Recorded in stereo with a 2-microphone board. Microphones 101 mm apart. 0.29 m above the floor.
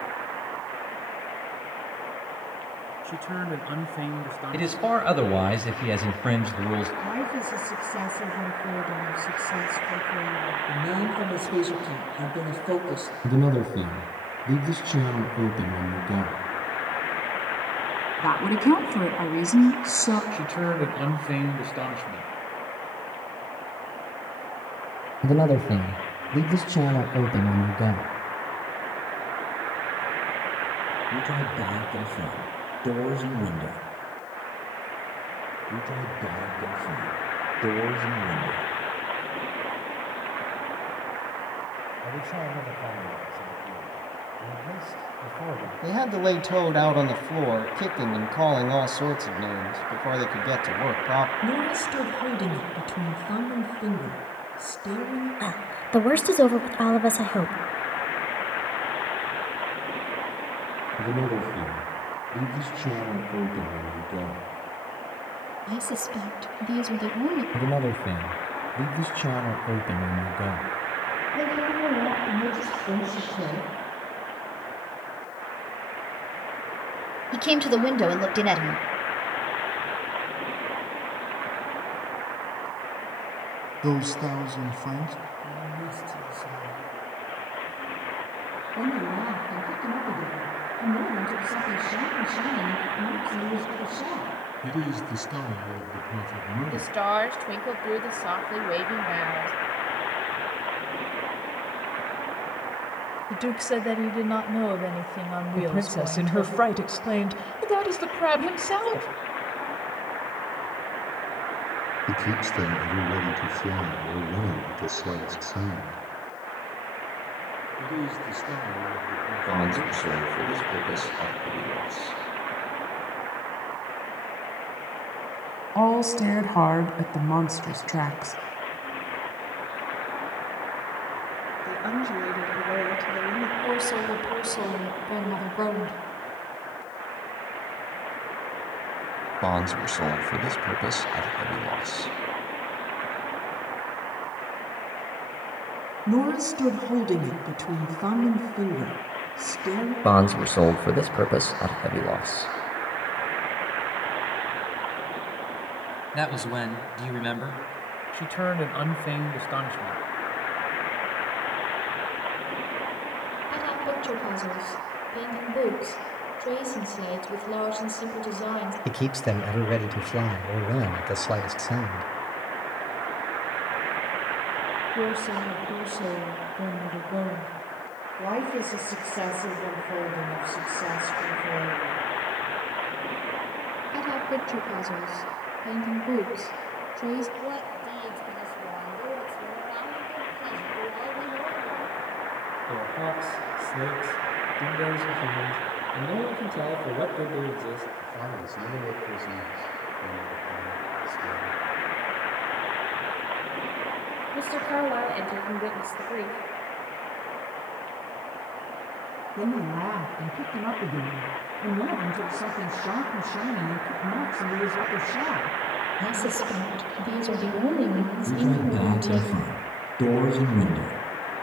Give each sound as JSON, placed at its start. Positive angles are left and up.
{"t": 3.0, "sound": "a man speaking", "side_deg": -25, "distance_m": 3.0}
{"t": 4.5, "sound": "a man speaking", "side_deg": -15, "distance_m": 1.7}
{"t": 7.0, "sound": "a woman speaking", "side_deg": -15, "distance_m": 5.0}
{"t": 10.7, "sound": "a woman speaking", "side_deg": -60, "distance_m": 5.5}
{"t": 13.2, "sound": "a man speaking", "side_deg": -50, "distance_m": 2.5}
{"t": 18.2, "sound": "a woman speaking", "side_deg": 35, "distance_m": 2.0}
{"t": 20.3, "sound": "a man speaking", "side_deg": -10, "distance_m": 4.0}
{"t": 25.2, "sound": "a man speaking", "side_deg": 40, "distance_m": 1.2}
{"t": 31.1, "sound": "a man speaking", "side_deg": -75, "distance_m": 4.0}
{"t": 35.7, "sound": "a man speaking", "side_deg": -60, "distance_m": 6.0}
{"t": 42.0, "sound": "a man speaking", "side_deg": -50, "distance_m": 6.5}
{"t": 45.8, "sound": "a man speaking", "side_deg": -50, "distance_m": 1.6}
{"t": 51.4, "sound": "a woman speaking", "side_deg": 65, "distance_m": 3.0}
{"t": 55.4, "sound": "a woman speaking", "side_deg": 20, "distance_m": 0.9}
{"t": 61.0, "sound": "a man speaking", "side_deg": -60, "distance_m": 8.5}
{"t": 65.7, "sound": "a woman speaking", "side_deg": -60, "distance_m": 2.5}
{"t": 67.5, "sound": "a man speaking", "side_deg": 20, "distance_m": 1.3}
{"t": 71.3, "sound": "a woman speaking", "side_deg": -40, "distance_m": 7.0}
{"t": 77.3, "sound": "a woman speaking", "side_deg": -10, "distance_m": 1.2}
{"t": 83.8, "sound": "a man speaking", "side_deg": -50, "distance_m": 2.0}
{"t": 85.4, "sound": "a man speaking", "side_deg": -65, "distance_m": 6.0}
{"t": 88.8, "sound": "a woman speaking", "side_deg": -50, "distance_m": 6.0}
{"t": 94.6, "sound": "a man speaking", "side_deg": -5, "distance_m": 4.0}
{"t": 96.7, "sound": "a woman speaking", "side_deg": -15, "distance_m": 0.9}
{"t": 103.3, "sound": "a woman speaking", "side_deg": -5, "distance_m": 1.1}
{"t": 105.6, "sound": "a woman speaking", "side_deg": 10, "distance_m": 0.9}
{"t": 112.1, "sound": "a man speaking", "side_deg": -35, "distance_m": 3.5}
{"t": 117.8, "sound": "a man speaking", "side_deg": -75, "distance_m": 8.0}
{"t": 119.5, "sound": "a man speaking", "side_deg": 0, "distance_m": 8.0}
{"t": 125.8, "sound": "a woman speaking", "side_deg": 30, "distance_m": 1.8}
{"t": 131.6, "sound": "a woman speaking", "side_deg": -40, "distance_m": 3.0}
{"t": 133.6, "sound": "a woman speaking", "side_deg": 45, "distance_m": 2.5}
{"t": 139.4, "sound": "a man speaking", "side_deg": 5, "distance_m": 1.5}
{"t": 146.1, "sound": "a woman speaking", "side_deg": -40, "distance_m": 3.5}
{"t": 150.0, "sound": "a man speaking", "side_deg": 20, "distance_m": 1.1}
{"t": 156.1, "sound": "a man speaking", "side_deg": 5, "distance_m": 2.5}
{"t": 158.1, "sound": "a man speaking", "side_deg": 20, "distance_m": 0.9}
{"t": 163.5, "sound": "a woman speaking", "side_deg": 65, "distance_m": 4.0}
{"t": 168.8, "sound": "a man speaking", "side_deg": 5, "distance_m": 0.9}
{"t": 174.9, "sound": "a woman speaking", "side_deg": -70, "distance_m": 5.5}
{"t": 178.2, "sound": "a woman speaking", "side_deg": -20, "distance_m": 6.5}
{"t": 183.9, "sound": "a woman speaking", "side_deg": -40, "distance_m": 4.0}
{"t": 187.4, "sound": "a woman speaking", "side_deg": -65, "distance_m": 4.0}
{"t": 192.7, "sound": "a man speaking", "side_deg": -55, "distance_m": 5.0}
{"t": 198.0, "sound": "a man speaking", "side_deg": -40, "distance_m": 6.5}
{"t": 204.3, "sound": "a woman speaking", "side_deg": -20, "distance_m": 4.5}
{"t": 209.4, "sound": "a woman speaking", "side_deg": -30, "distance_m": 3.0}
{"t": 216.0, "sound": "a woman speaking", "side_deg": -80, "distance_m": 8.0}
{"t": 218.3, "sound": "a man speaking", "side_deg": 55, "distance_m": 9.0}